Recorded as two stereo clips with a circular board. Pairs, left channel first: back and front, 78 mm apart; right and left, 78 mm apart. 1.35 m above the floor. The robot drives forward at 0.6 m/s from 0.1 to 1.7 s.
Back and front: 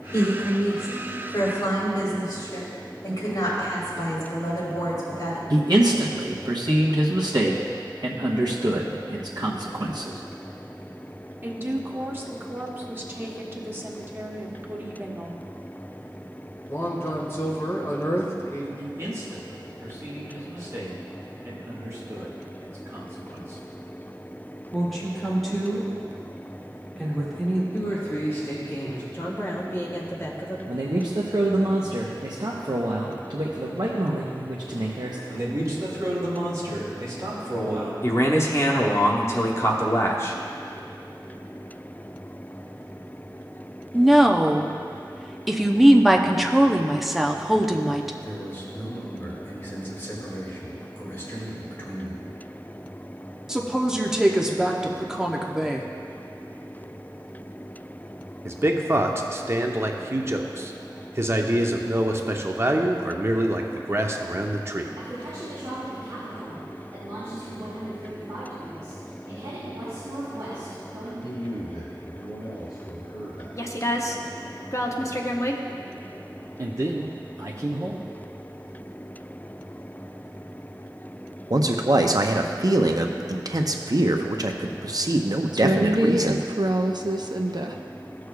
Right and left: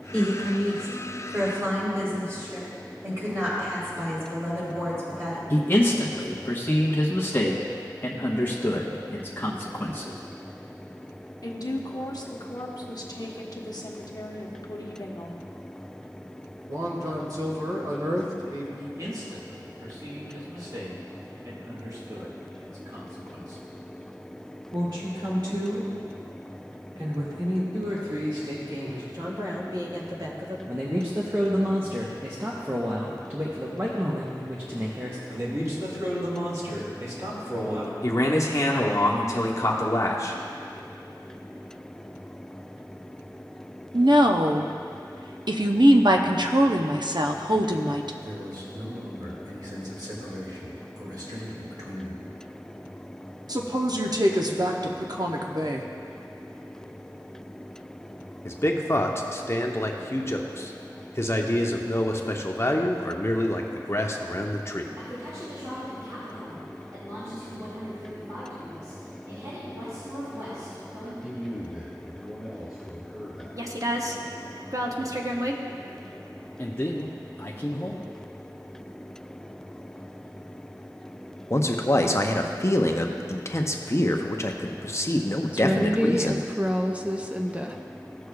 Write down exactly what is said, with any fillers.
He who commutes for a flying business trip and could not pass by his beloved wards without it. He instantly perceived his mistake and understood its consequences. In due course, the corpse was taken to the cemetery and put in Bengal. Long John Silver unearthed a... He instantly perceived his mistake and understood its consequences. Won't you come too? And with any two or three state games, John Brown being at the back of the... When they reached the throat of the monster, they stopped for a while to wait for the right moment in which to make theirs. When they reached the throat of the monster, they stopped for a while. He ran his hand along until he caught the latch. No. If you mean by controlling myself, holding my... T there was no longer any sense of separation or restraint between them. Suppose you take us back to Peconic Bay. His big thoughts stand like huge oaks. His ideas of no especial value are merely like the grass around the tree. Yes, he does, growled Mister Grimwig. And then I came home. Once or twice I had a feeling of intense fear for which I could perceive no definite reason. Paralysis and death.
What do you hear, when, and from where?
0.1 s a woman speaking: 130° left, 3 m; by 5.4 s 140° left, 3.5 m
5.5 s a man speaking: 30° right, 1.1 m
11.4 s a woman speaking: 60° right, 1.0 m
16.7 s a man speaking: 125° left, 1.4 m
18.8 s a man speaking: 50° left, 1.9 m
24.7 s a woman speaking: 90° left, 2.5 m
27.7 s a man speaking: 120° left, 1.4 m
29.1 s a woman speaking: 120° left, 1.4 m
30.7 s a man speaking: 30° left, 0.8 m
35.3 s a man speaking: 45° left, 2.5 m
38.0 s a man speaking: 135° right, 0.8 m
43.9 s a woman speaking: 90° left, 0.6 m
48.2 s a man speaking: 120° left, 2.5 m
53.5 s a woman speaking: 80° left, 0.7 m
58.5 s a man speaking: 45° right, 0.7 m
65.0 s a woman speaking: 45° left, 3 m
71.2 s a man speaking: 170° left, 2 m
73.5 s a woman speaking: 130° left, 0.9 m
76.6 s a man speaking: 35° right, 0.6 m
81.5 s a man speaking: 40° right, 0.6 m
85.5 s a woman speaking: 15° left, 0.7 m